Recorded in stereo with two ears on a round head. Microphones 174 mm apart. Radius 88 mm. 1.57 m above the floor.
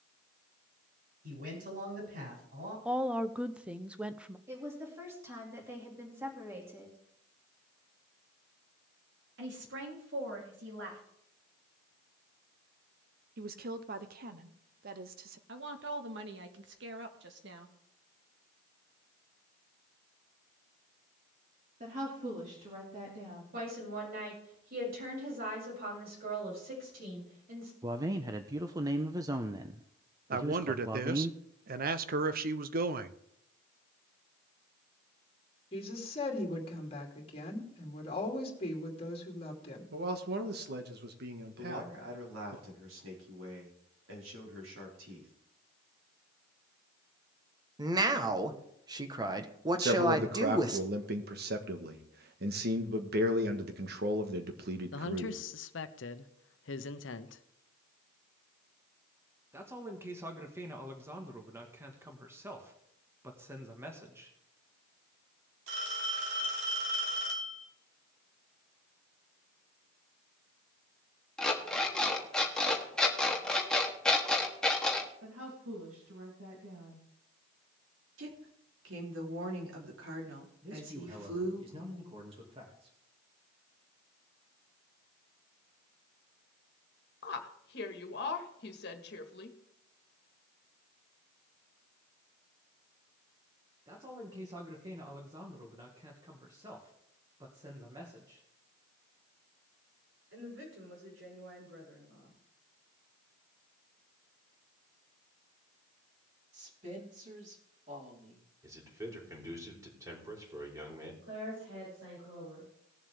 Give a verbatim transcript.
All our good things went from It was the first time that they had been separated. And he sprang forward as he laughed. He was killed by the cannon. That is to say, I want all the money I can scare up just now. But how foolish to write that down. Twice in one night, he had turned his eyes upon this girl of sixteen, and Gauvain had a beautiful name of his own then. I wondered at this, and asked her if she was going. Jesus said he would come back again, and would always be with those who loved him. But whilst one of the sledges was being impaled, the Black Adder laughed in her snaky way, and showed her sharp teeth. Now, she cried, what shall I do with... Several of the craft were limping perceptibly, and seemed but barely under the control of their depleted crew. The hunters suspected his intent. That's all in case Agrafena Alexandrovna can't come herself, but sends a message. But how foolish to write that down. Kip came the warning of the cardinal this as he view, however, flew. Is not in accordance with facts. Ah, here you are, he said cheerfully. That's all in case Agrafena Alexandrovna can't come herself, but sends a message. And the victim was a genuine brother-in-law. Spencer's Folly. Is it fit or conducive to temperance for a young man? Clara's head sank lower.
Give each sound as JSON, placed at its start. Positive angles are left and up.
{"t": 1.2, "sound": "a man speaking", "side_deg": -55, "distance_m": 8.0}
{"t": 2.9, "sound": "a woman speaking", "side_deg": -5, "distance_m": 0.8}
{"t": 4.5, "sound": "a woman speaking", "side_deg": -15, "distance_m": 2.5}
{"t": 9.4, "sound": "a woman speaking", "side_deg": -75, "distance_m": 3.5}
{"t": 13.4, "sound": "a woman speaking", "side_deg": -55, "distance_m": 0.9}
{"t": 15.5, "sound": "a woman speaking", "side_deg": -70, "distance_m": 1.5}
{"t": 21.8, "sound": "a woman speaking", "side_deg": -40, "distance_m": 2.5}
{"t": 23.5, "sound": "a woman speaking", "side_deg": -60, "distance_m": 6.5}
{"t": 27.8, "sound": "a man speaking", "side_deg": -20, "distance_m": 0.6}
{"t": 30.3, "sound": "a man speaking", "side_deg": -55, "distance_m": 0.7}
{"t": 35.7, "sound": "a woman speaking", "side_deg": 35, "distance_m": 2.5}
{"t": 39.9, "sound": "a man speaking", "side_deg": -60, "distance_m": 1.5}
{"t": 41.6, "sound": "a man speaking", "side_deg": -75, "distance_m": 4.5}
{"t": 47.8, "sound": "a man speaking", "side_deg": -20, "distance_m": 1.1}
{"t": 49.8, "sound": "a man speaking", "side_deg": -60, "distance_m": 1.3}
{"t": 54.9, "sound": "a man speaking", "side_deg": 75, "distance_m": 0.8}
{"t": 59.5, "sound": "a man speaking", "side_deg": -15, "distance_m": 1.5}
{"t": 65.7, "sound": "a phone ringing", "side_deg": -75, "distance_m": 3.5}
{"t": 71.4, "sound": "an alarm clock", "side_deg": 5, "distance_m": 1.3}
{"t": 75.2, "sound": "a woman speaking", "side_deg": -85, "distance_m": 3.0}
{"t": 78.2, "sound": "a woman speaking", "side_deg": -85, "distance_m": 3.5}
{"t": 80.6, "sound": "a man speaking", "side_deg": -30, "distance_m": 2.0}
{"t": 87.2, "sound": "a woman speaking", "side_deg": 65, "distance_m": 1.7}
{"t": 93.9, "sound": "a man speaking", "side_deg": -25, "distance_m": 1.8}
{"t": 100.3, "sound": "a woman speaking", "side_deg": -70, "distance_m": 6.5}
{"t": 106.5, "sound": "a woman speaking", "side_deg": -45, "distance_m": 4.0}
{"t": 108.6, "sound": "a man speaking", "side_deg": -20, "distance_m": 3.5}
{"t": 111.2, "sound": "a woman speaking", "side_deg": -85, "distance_m": 8.0}